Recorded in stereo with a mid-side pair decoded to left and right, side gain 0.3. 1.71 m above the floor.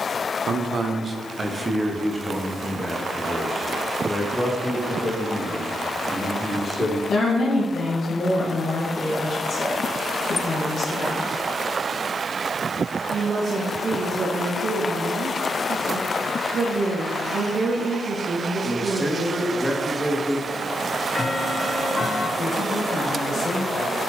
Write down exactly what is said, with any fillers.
Sometimes I fear he's going to come back to earth, but I trust him to let me and he will say, there are many things more unlikely, I should say, to come to this event. He wasn't pleased when I included him. But really, I'm very interested in this. Your sister represented.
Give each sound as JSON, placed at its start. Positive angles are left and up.
{"t": 0.5, "sound": "a man speaking", "azimuth_deg": -70, "distance_m": 1.0}
{"t": 7.1, "sound": "a woman speaking", "azimuth_deg": 70, "distance_m": 3.0}
{"t": 13.1, "sound": "a woman speaking", "azimuth_deg": -55, "distance_m": 1.2}
{"t": 18.6, "sound": "a man speaking", "azimuth_deg": -15, "distance_m": 2.5}
{"t": 20.8, "sound": "ticking", "azimuth_deg": 35, "distance_m": 1.0}
{"t": 22.4, "sound": "a man speaking", "azimuth_deg": 55, "distance_m": 3.0}